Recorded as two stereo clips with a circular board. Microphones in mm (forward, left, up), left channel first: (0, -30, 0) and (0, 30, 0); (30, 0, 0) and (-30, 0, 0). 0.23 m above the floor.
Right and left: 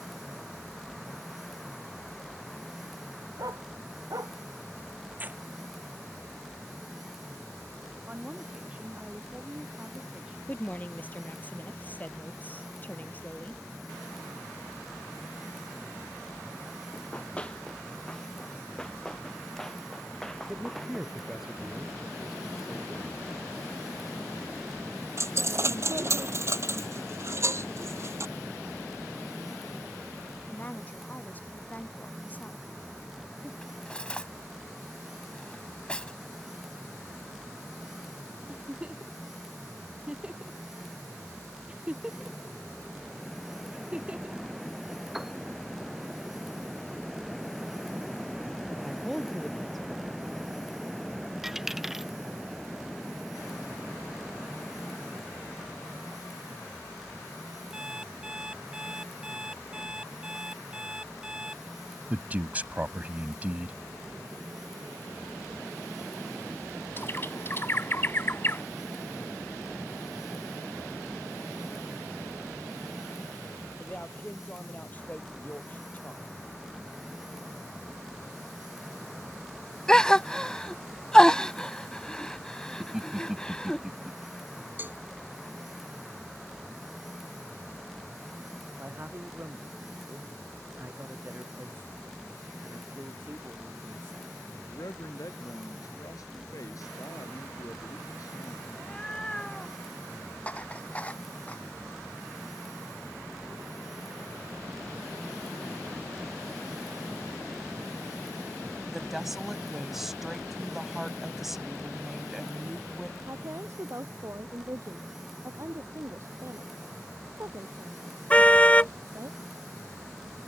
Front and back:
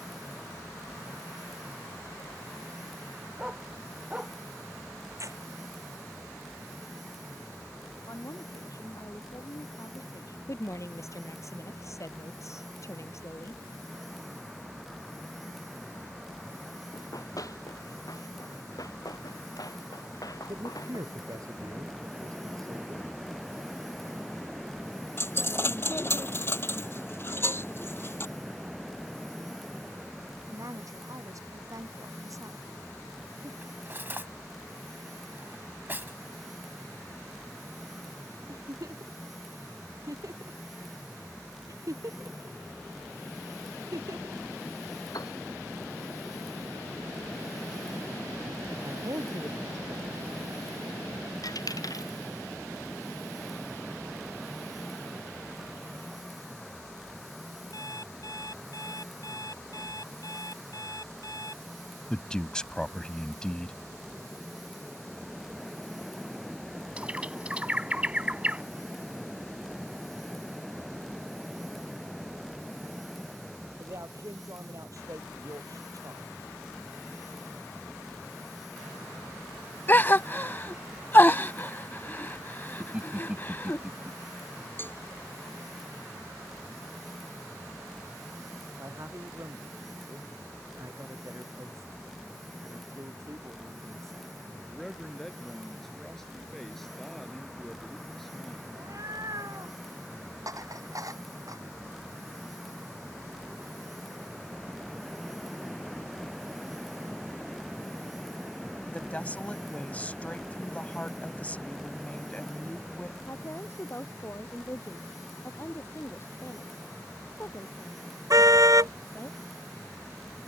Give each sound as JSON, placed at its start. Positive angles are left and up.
{"t": 3.4, "sound": "a dog barking", "azimuth_deg": 110}
{"t": 5.1, "sound": "tearing paper", "azimuth_deg": 150}
{"t": 8.1, "sound": "a woman speaking", "azimuth_deg": 20}
{"t": 10.5, "sound": "a woman speaking", "azimuth_deg": -30}
{"t": 16.9, "sound": "running footsteps", "azimuth_deg": -25}
{"t": 20.5, "sound": "a man speaking", "azimuth_deg": 175}
{"t": 25.2, "sound": "a dropped coin", "azimuth_deg": 50}
{"t": 30.5, "sound": "a woman speaking", "azimuth_deg": -150}
{"t": 33.6, "sound": "cutlery clinking", "azimuth_deg": -150}
{"t": 38.5, "sound": "a giggle", "azimuth_deg": 160}
{"t": 45.1, "sound": "a piano", "azimuth_deg": 5}
{"t": 48.8, "sound": "a man speaking", "azimuth_deg": 180}
{"t": 51.4, "sound": "a dropped coin", "azimuth_deg": 5}
{"t": 57.7, "sound": "an alarm clock", "azimuth_deg": 15}
{"t": 62.1, "sound": "a man speaking", "azimuth_deg": 65}
{"t": 67.0, "sound": "a bird", "azimuth_deg": -115}
{"t": 73.8, "sound": "a man speaking", "azimuth_deg": -150}
{"t": 79.9, "sound": "a gasp", "azimuth_deg": -20}
{"t": 82.8, "sound": "laughter", "azimuth_deg": 155}
{"t": 84.8, "sound": "a cowbell", "azimuth_deg": 45}
{"t": 88.8, "sound": "a man speaking", "azimuth_deg": 145}
{"t": 94.7, "sound": "a man speaking", "azimuth_deg": -85}
{"t": 98.7, "sound": "a cat meowing", "azimuth_deg": -165}
{"t": 100.5, "sound": "dishes clattering", "azimuth_deg": -160}
{"t": 108.9, "sound": "a woman speaking", "azimuth_deg": 10}
{"t": 113.3, "sound": "a woman speaking", "azimuth_deg": 50}
{"t": 118.3, "sound": "a car horn", "azimuth_deg": -160}